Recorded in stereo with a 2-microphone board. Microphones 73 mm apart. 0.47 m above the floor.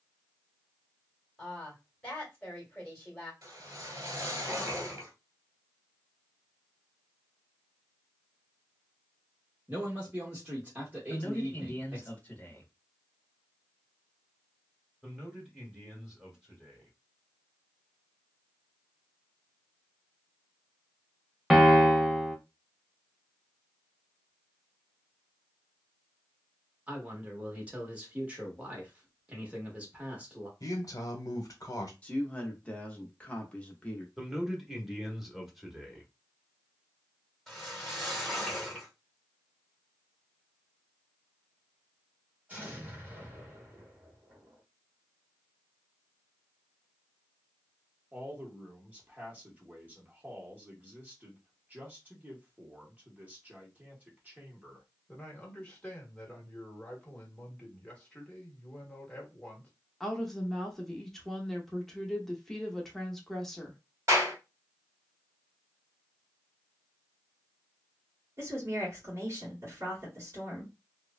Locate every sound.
1.4 s a woman speaking: centre (ahead or behind), 1.5 m
3.4 s a whoosh: 50° right (ahead or behind), 1.3 m
9.7 s a man speaking: 25° right (ahead or behind), 1.1 m
11.1 s a man speaking: 20° left (ahead or behind), 1.2 m
15.0 s a man speaking: 10° right (ahead or behind), 1.6 m
21.5 s a piano: 5° right (ahead or behind), 0.5 m
26.9 s a man speaking: 20° right (ahead or behind), 1.1 m
30.6 s a man speaking: 55° left (ahead or behind), 1.1 m
32.0 s a man speaking: 20° left (ahead or behind), 0.7 m
34.2 s a man speaking: centre (ahead or behind), 0.9 m
37.5 s a whoosh: centre (ahead or behind), 1.6 m
42.5 s an explosion: 25° right (ahead or behind), 1.3 m
48.1 s a man speaking: 25° right (ahead or behind), 1.0 m
55.1 s a man speaking: 15° left (ahead or behind), 1.1 m
60.0 s a woman speaking: 5° left (ahead or behind), 0.7 m
64.1 s a clap: 40° right (ahead or behind), 1.6 m
68.4 s a woman speaking: 45° right (ahead or behind), 1.6 m